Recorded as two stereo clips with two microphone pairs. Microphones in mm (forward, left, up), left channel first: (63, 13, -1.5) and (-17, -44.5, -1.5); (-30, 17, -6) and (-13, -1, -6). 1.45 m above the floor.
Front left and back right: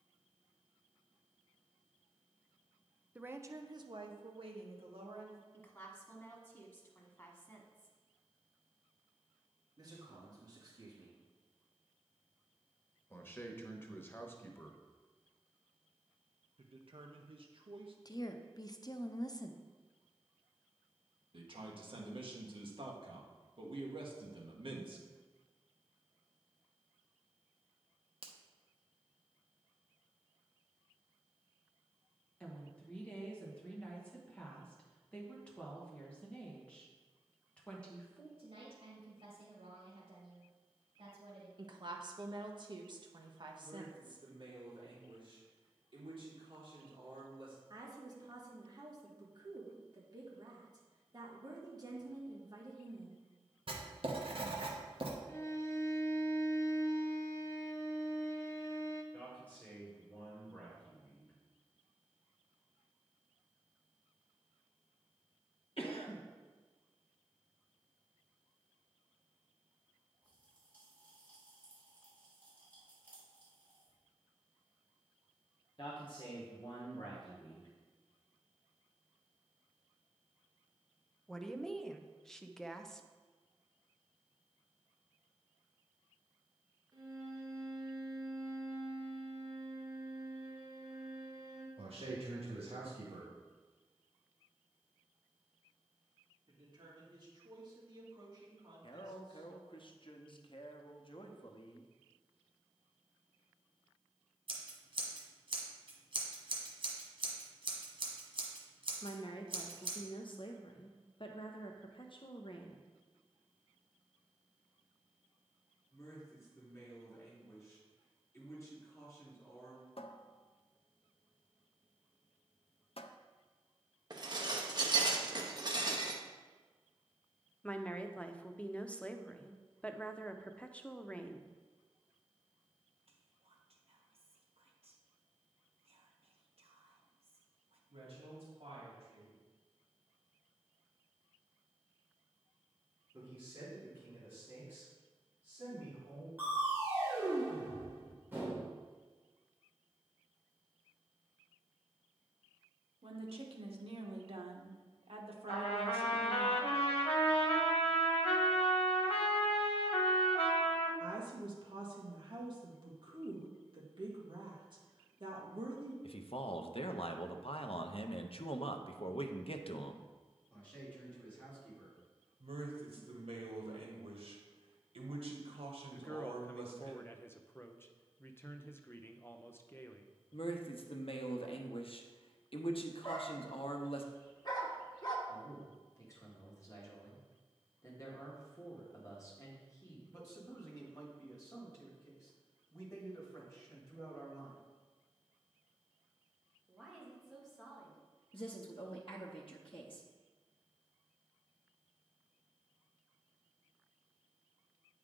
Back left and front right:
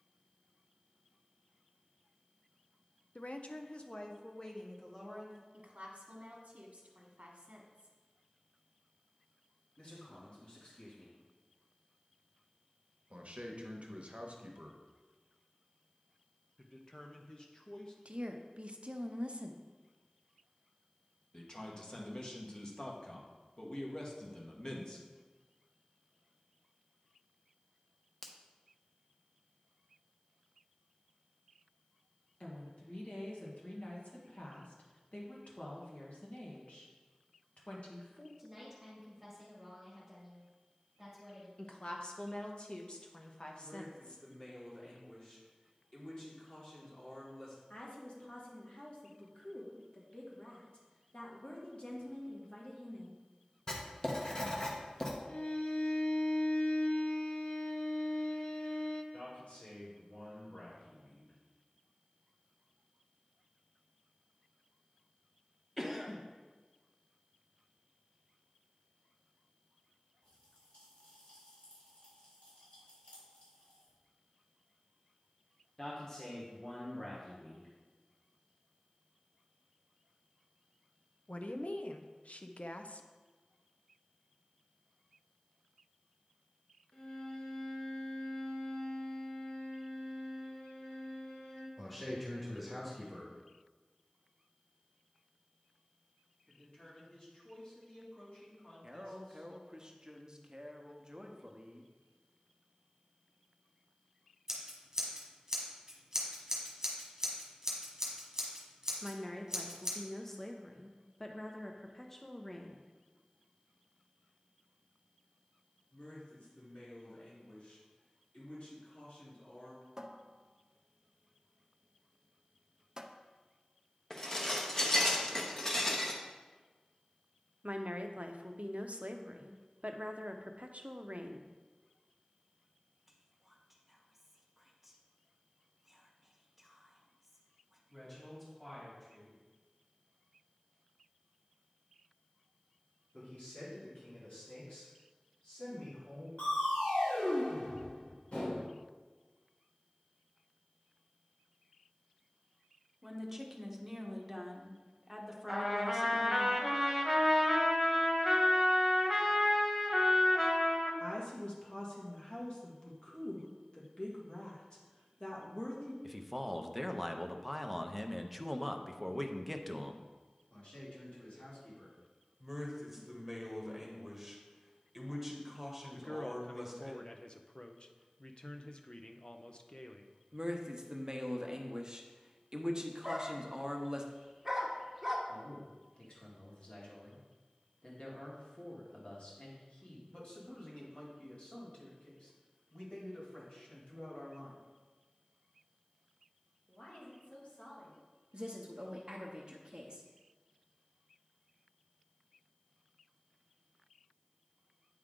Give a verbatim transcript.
The rancher and his wife were waiting at the lower end. In collapsible metal tubes, twenty-five cents. Mister Collins must excuse me. Planchet turned to his housekeeper to determine his choice. Dear, be still and listen. They tried to send a mission to the Stavka, but we arrested them at Minsk. And when three days and three nights had passed, they were twelve years in age. Twenty-four. Tonight I am confessing the wrong I have done you. That's what it is. In collapsible metal tubes, twenty-five cents. The mail of anguish, in which he cautioned armless. As he was passing the house of Buku, the big rat, that worthy gentleman invited him in. God could save one brat. God can save one bracky weed. What do you mean? She gasped. Planchet turned to his housekeeper to determine his choice in the approaching contest. Carol, carol, Christians, carol joyfully. My married life will be no slavery, but rather a perpetual reign. Mirth is the mail of anguish, in which he cautions arm. My married life will be no slavery, but rather a perpetual reign. Reginald's choir tree. But he said to the king of the snakes, send me home. When the chicken is nearly done, add the fried rice and As he was passing the house of Buku, the big rat, that worthy... If he falls, they're liable to pile on him and chew him up before we can get to him. Planchet turned to his housekeeper. Mirth is the mail of anguish, in which he cautioned the girl coming forward at his approach, returned his greeting almost gaily. Mirth is the mail of anguish, in which he cautions arm lest... Oh, takes Cromwell with his eye rolling. Then there are four of us, and he... But supposing it might be a solitary case, we made it afresh and threw out our line. Why is it so solid? Resistance would only aggravate your case.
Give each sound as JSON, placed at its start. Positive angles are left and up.
{"t": 3.1, "sound": "a woman speaking", "azimuth_deg": 140, "distance_m": 0.6}
{"t": 5.5, "sound": "a woman speaking", "azimuth_deg": -25, "distance_m": 1.1}
{"t": 9.8, "sound": "a man speaking", "azimuth_deg": 170, "distance_m": 2.5}
{"t": 13.1, "sound": "a man speaking", "azimuth_deg": -30, "distance_m": 0.9}
{"t": 16.6, "sound": "a man speaking", "azimuth_deg": -170, "distance_m": 0.6}
{"t": 18.1, "sound": "a woman speaking", "azimuth_deg": -15, "distance_m": 0.6}
{"t": 21.3, "sound": "a man speaking", "azimuth_deg": -170, "distance_m": 1.3}
{"t": 28.2, "sound": "a finger snap", "azimuth_deg": -150, "distance_m": 0.7}
{"t": 32.4, "sound": "a woman speaking", "azimuth_deg": 115, "distance_m": 1.3}
{"t": 38.4, "sound": "a woman speaking", "azimuth_deg": -145, "distance_m": 2.0}
{"t": 41.6, "sound": "a woman speaking", "azimuth_deg": 180, "distance_m": 1.0}
{"t": 43.6, "sound": "a man speaking", "azimuth_deg": -175, "distance_m": 3.0}
{"t": 47.7, "sound": "a woman speaking", "azimuth_deg": 170, "distance_m": 1.7}
{"t": 53.7, "sound": "writing", "azimuth_deg": -170, "distance_m": 1.1}
{"t": 55.3, "sound": "a violin", "azimuth_deg": 95, "distance_m": 0.7}
{"t": 59.1, "sound": "a man speaking", "azimuth_deg": 110, "distance_m": 3.0}
{"t": 65.8, "sound": "a cough", "azimuth_deg": 50, "distance_m": 1.2}
{"t": 70.2, "sound": "a pop", "azimuth_deg": 110, "distance_m": 3.5}
{"t": 75.8, "sound": "a man speaking", "azimuth_deg": 70, "distance_m": 1.3}
{"t": 81.3, "sound": "a woman speaking", "azimuth_deg": 120, "distance_m": 0.6}
{"t": 86.9, "sound": "a violin", "azimuth_deg": 170, "distance_m": 1.5}
{"t": 91.8, "sound": "a man speaking", "azimuth_deg": -140, "distance_m": 1.7}
{"t": 96.5, "sound": "a man speaking", "azimuth_deg": 175, "distance_m": 2.5}
{"t": 98.8, "sound": "a man speaking", "azimuth_deg": 10, "distance_m": 0.8}
{"t": 104.5, "sound": "scissors", "azimuth_deg": -120, "distance_m": 1.3}
{"t": 109.0, "sound": "a woman speaking", "azimuth_deg": 60, "distance_m": 0.6}
{"t": 115.9, "sound": "a man speaking", "azimuth_deg": 95, "distance_m": 3.5}
{"t": 120.0, "sound": "a cupboard door", "azimuth_deg": 15, "distance_m": 0.5}
{"t": 124.1, "sound": "dishes clattering", "azimuth_deg": -165, "distance_m": 0.9}
{"t": 127.6, "sound": "a woman speaking", "azimuth_deg": -40, "distance_m": 0.6}
{"t": 133.1, "sound": "whispering", "azimuth_deg": -135, "distance_m": 1.2}
{"t": 137.9, "sound": "a man speaking", "azimuth_deg": -145, "distance_m": 2.5}
{"t": 143.1, "sound": "a man speaking", "azimuth_deg": 145, "distance_m": 3.0}
{"t": 146.4, "sound": "crushing", "azimuth_deg": 145, "distance_m": 2.5}
{"t": 153.0, "sound": "a woman speaking", "azimuth_deg": -130, "distance_m": 1.0}
{"t": 155.5, "sound": "a trumpet", "azimuth_deg": 45, "distance_m": 1.2}
{"t": 161.0, "sound": "a woman speaking", "azimuth_deg": 180, "distance_m": 1.7}
{"t": 166.0, "sound": "a man speaking", "azimuth_deg": 45, "distance_m": 0.6}
{"t": 170.5, "sound": "a man speaking", "azimuth_deg": 110, "distance_m": 3.0}
{"t": 172.4, "sound": "a man speaking", "azimuth_deg": -135, "distance_m": 1.5}
{"t": 175.9, "sound": "a man speaking", "azimuth_deg": 95, "distance_m": 0.5}
{"t": 180.3, "sound": "a man speaking", "azimuth_deg": 15, "distance_m": 0.7}
{"t": 183.0, "sound": "a dog barking", "azimuth_deg": 30, "distance_m": 1.2}
{"t": 185.3, "sound": "a man speaking", "azimuth_deg": 90, "distance_m": 1.6}
{"t": 190.1, "sound": "a man speaking", "azimuth_deg": 90, "distance_m": 2.5}
{"t": 196.7, "sound": "a woman speaking", "azimuth_deg": 125, "distance_m": 2.5}
{"t": 198.3, "sound": "a woman speaking", "azimuth_deg": 5, "distance_m": 0.8}